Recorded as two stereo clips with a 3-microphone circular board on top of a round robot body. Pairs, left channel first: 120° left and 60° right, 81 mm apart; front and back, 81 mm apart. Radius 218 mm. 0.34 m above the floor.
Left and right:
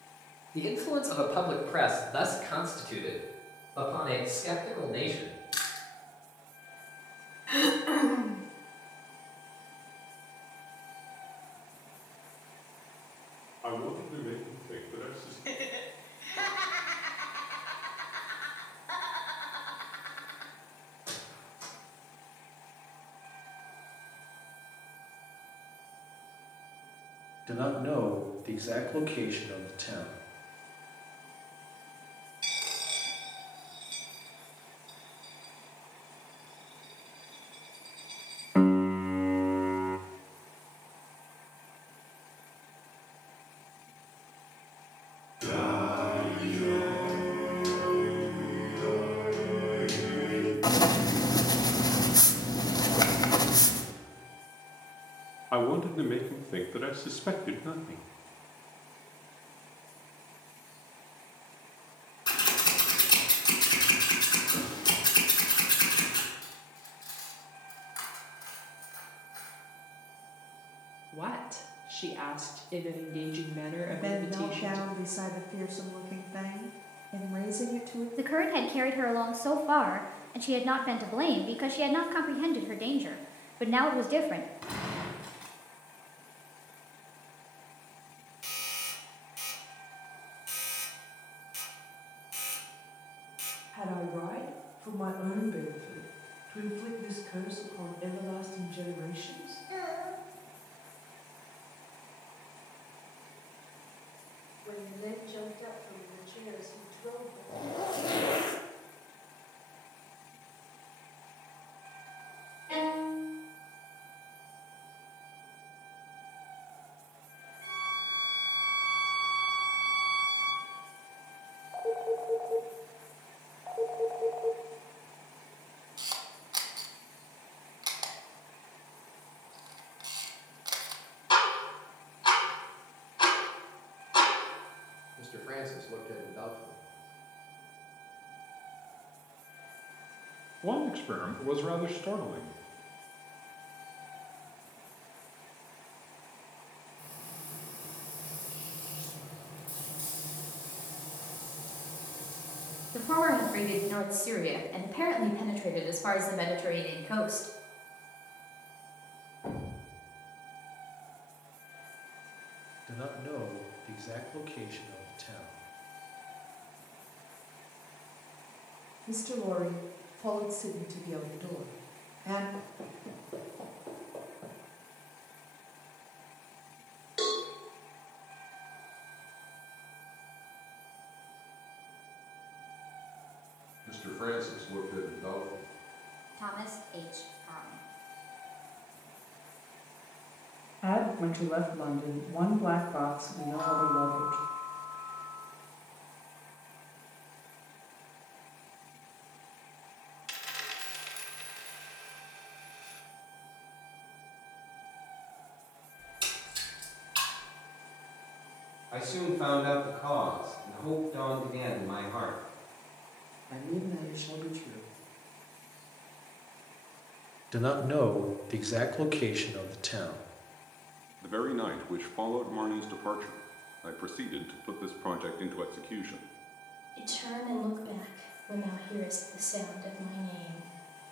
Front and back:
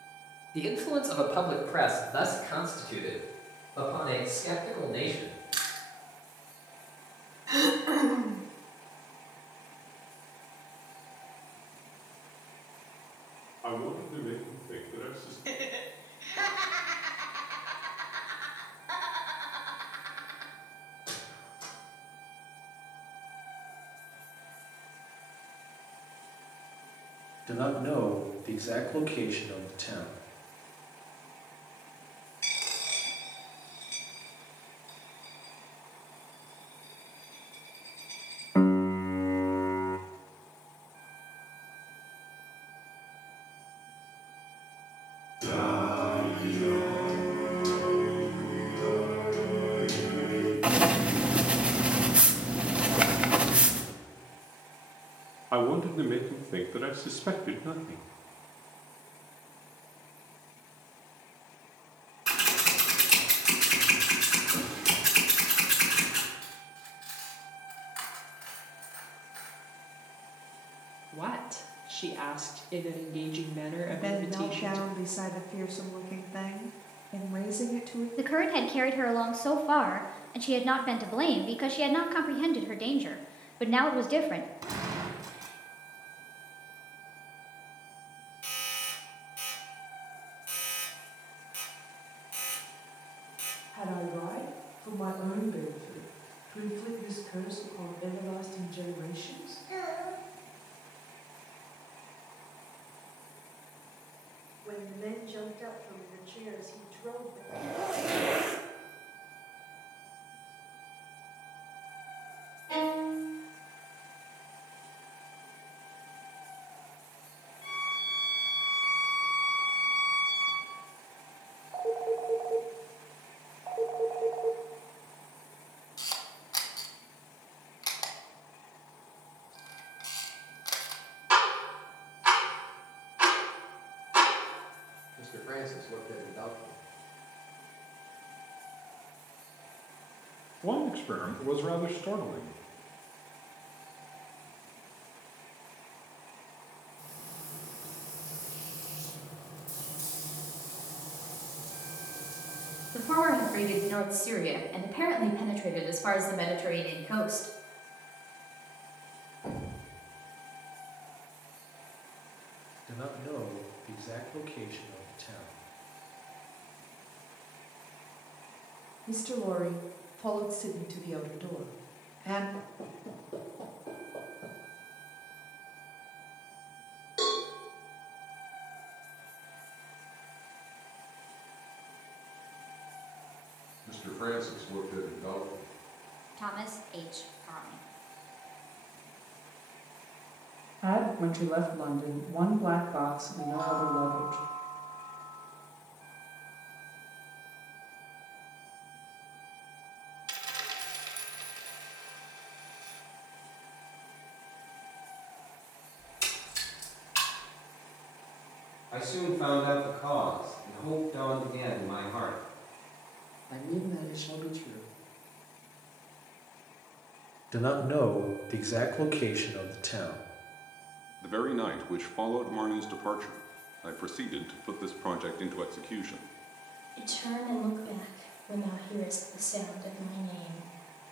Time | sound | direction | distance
0.5 | a man speaking | 90° left | 1.3 m
5.5 | chewing | 155° left | 0.7 m
7.5 | throat clearing | straight behind | 1.1 m
13.6 | a man speaking | 50° left | 2 m
15.4 | laughter | 155° left | 1.2 m
21.1 | a squeak | straight ahead | 2.5 m
27.5 | a man speaking | 20° right | 1.5 m
32.4 | a dropped coin | 55° right | 1.2 m
38.5 | a piano | 20° left | 0.7 m
45.4 | singing | 25° left | 2.5 m
50.6 | writing | 110° left | 0.6 m
55.5 | a man speaking | straight behind | 0.8 m
62.3 | scissors | 95° left | 1.2 m
66.4 | cutlery clinking | 75° left | 1.7 m
71.1 | a woman speaking | 110° right | 1.0 m
73.9 | a woman speaking | 60° right | 1.0 m
78.2 | a woman speaking | 55° right | 0.9 m
84.6 | a gunshot | 135° right | 1.1 m
88.4 | a doorbell | 35° left | 2 m
93.7 | a woman speaking | 5° left | 2 m
99.7 | a child speaking | 30° right | 2 m
104.6 | a woman speaking | 110° left | 2.0 m
107.5 | a zipper | 95° left | 0.7 m
112.7 | a violin | 10° left | 2 m
117.6 | a violin | 5° right | 2.0 m
121.7 | a phone ringing | 135° right | 1.0 m
126.0 | a camera shutter | 35° right | 0.8 m
131.3 | ticking | 105° left | 1.5 m
135.2 | a man speaking | 25° left | 1.8 m
140.6 | a man speaking | straight ahead | 0.9 m
147.0 | frying | 50° left | 2.0 m
152.9 | a woman speaking | 60° left | 1.7 m
159.4 | a thud | 60° left | 0.6 m
162.9 | a man speaking | 45° left | 1.3 m
169.1 | a woman speaking | 65° right | 1.6 m
172.5 | footsteps | 10° left | 2.5 m
177.2 | a cowbell | 25° left | 2.5 m
183.8 | a man speaking | 20° right | 3 m
186.4 | a woman speaking | 95° right | 1.4 m
190.8 | a woman speaking | 175° left | 1.1 m
193.4 | a chime | 20° left | 2.5 m
200.3 | a dropped coin | 150° right | 0.8 m
206.0 | a splash | 55° right | 0.7 m
208.9 | a man speaking | straight ahead | 2.5 m
213.5 | a man speaking | 15° right | 1.2 m
217.5 | a man speaking | 25° left | 0.9 m
221.2 | a man speaking | 105° right | 0.9 m
227.0 | a woman speaking | 25° right | 1.9 m